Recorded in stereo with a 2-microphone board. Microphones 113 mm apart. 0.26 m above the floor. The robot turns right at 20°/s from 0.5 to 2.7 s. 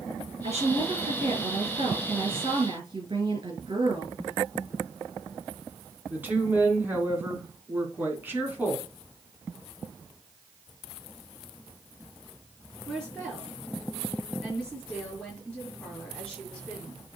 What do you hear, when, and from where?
0.4 s a woman speaking: 90° right, 3.5 m; by 4.2 s 50° right, 3.5 m
6.1 s a woman speaking: 15° right (ahead or behind), 3 m
12.9 s a woman speaking: 10° right (ahead or behind), 4 m